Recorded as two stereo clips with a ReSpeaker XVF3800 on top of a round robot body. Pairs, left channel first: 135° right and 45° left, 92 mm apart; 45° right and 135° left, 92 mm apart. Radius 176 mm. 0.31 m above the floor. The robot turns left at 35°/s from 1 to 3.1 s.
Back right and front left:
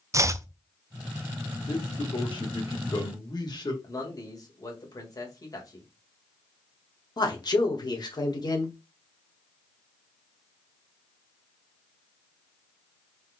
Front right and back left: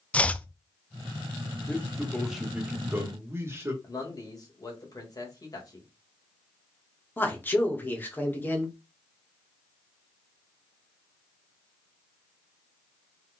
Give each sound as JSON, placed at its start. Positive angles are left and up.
{"t": 0.1, "sound": "chopping", "azimuth_deg": 20, "distance_m": 0.5}
{"t": 1.7, "sound": "a man speaking", "azimuth_deg": -115, "distance_m": 1.5}
{"t": 3.8, "sound": "a man speaking", "azimuth_deg": -90, "distance_m": 1.7}
{"t": 7.2, "sound": "a man speaking", "azimuth_deg": -110, "distance_m": 1.4}